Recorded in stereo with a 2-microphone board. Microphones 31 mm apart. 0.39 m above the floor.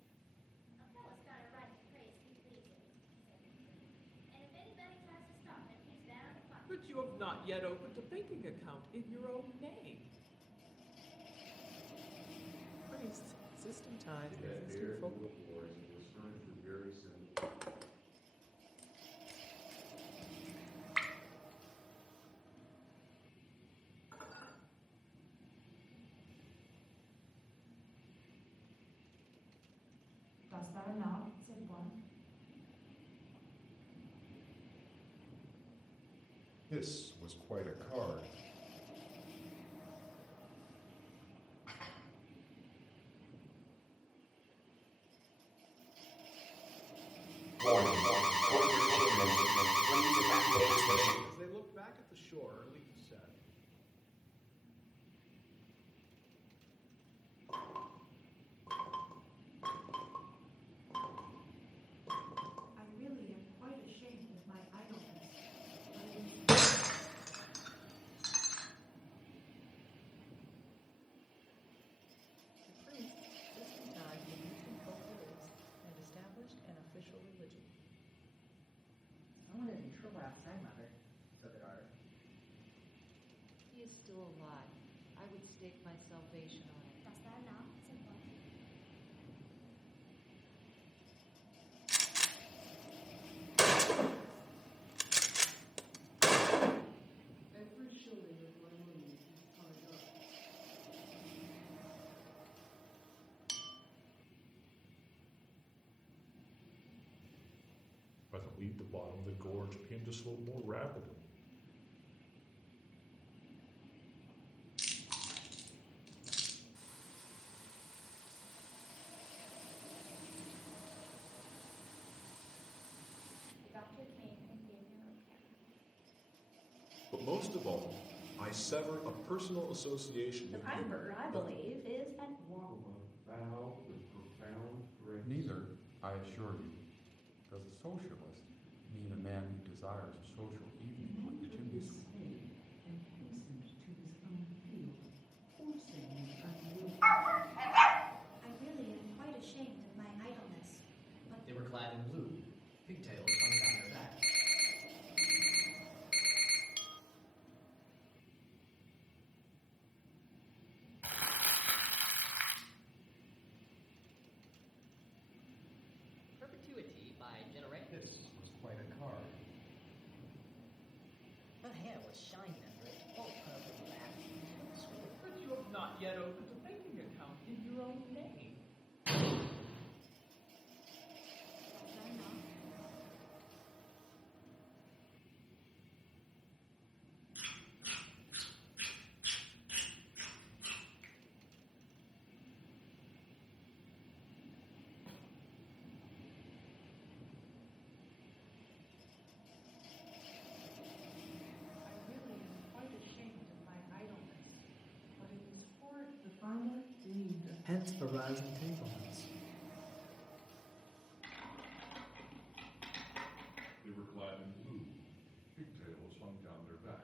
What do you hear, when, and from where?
0.8 s a woman speaking: centre (ahead or behind), 6 m
6.7 s a woman speaking: centre (ahead or behind), 0.9 m
12.7 s a woman speaking: 10° right (ahead or behind), 0.8 m
14.3 s a man speaking: 45° right (ahead or behind), 4.5 m
17.4 s a crack: 20° right (ahead or behind), 1.0 m
24.1 s dishes clattering: 75° left (ahead or behind), 3 m
30.5 s a woman speaking: 60° right (ahead or behind), 4 m
36.7 s a man speaking: centre (ahead or behind), 1.7 m
41.7 s dishes clattering: 45° left (ahead or behind), 2 m
47.6 s an alarm: 25° left (ahead or behind), 1.2 m
51.2 s a man speaking: 25° left (ahead or behind), 1.2 m
57.5 s knocking: 30° left (ahead or behind), 1.5 m
62.8 s a woman speaking: 75° right (ahead or behind), 3.5 m
66.5 s breaking glass: 20° left (ahead or behind), 1.4 m
72.7 s a woman speaking: 25° right (ahead or behind), 1.2 m
79.3 s a man speaking: 45° right (ahead or behind), 6 m
83.7 s a woman speaking: 35° right (ahead or behind), 1.0 m
87.0 s a woman speaking: 10° right (ahead or behind), 1.7 m
91.9 s a gunshot: 15° right (ahead or behind), 0.5 m
97.5 s a woman speaking: 55° right (ahead or behind), 4.5 m
103.5 s a bell: 20° right (ahead or behind), 1.0 m
108.3 s a man speaking: 25° left (ahead or behind), 1.3 m
114.8 s chewing: 10° right (ahead or behind), 1.6 m
116.8 s frying: 20° left (ahead or behind), 1.2 m
123.6 s a woman speaking: 65° right (ahead or behind), 2.5 m
127.1 s a man speaking: centre (ahead or behind), 1.1 m
130.5 s a woman speaking: 30° left (ahead or behind), 2 m
132.4 s a man speaking: 55° right (ahead or behind), 5.5 m
135.2 s a man speaking: centre (ahead or behind), 1.4 m
141.0 s a woman speaking: 30° right (ahead or behind), 5 m
147.0 s a dog barking: 25° left (ahead or behind), 0.8 m
148.4 s a woman speaking: 15° right (ahead or behind), 5 m
151.5 s a man speaking: 5° left (ahead or behind), 6 m
153.3 s an alarm: 35° right (ahead or behind), 3 m
156.8 s a bell: 40° right (ahead or behind), 0.9 m
161.0 s crumpling: 65° right (ahead or behind), 1.1 m
166.3 s a man speaking: 30° right (ahead or behind), 1.1 m
167.9 s a man speaking: 45° right (ahead or behind), 2.5 m
171.6 s a man speaking: 25° left (ahead or behind), 1.4 m
175.2 s a woman speaking: 50° right (ahead or behind), 1.9 m
179.1 s an explosion: 50° right (ahead or behind), 3.5 m
181.7 s a woman speaking: 40° right (ahead or behind), 2 m
187.3 s chewing: 75° right (ahead or behind), 5.5 m
191.0 s a finger snap: 45° left (ahead or behind), 2 m
195.1 s a snare drum: 50° left (ahead or behind), 1.7 m
201.8 s a woman speaking: 40° right (ahead or behind), 3 m
206.2 s a woman speaking: 75° right (ahead or behind), 4.5 m
207.7 s a man speaking: centre (ahead or behind), 1.0 m
211.2 s typing on a keyboard: 50° left (ahead or behind), 3 m
213.8 s a man speaking: 70° right (ahead or behind), 5.5 m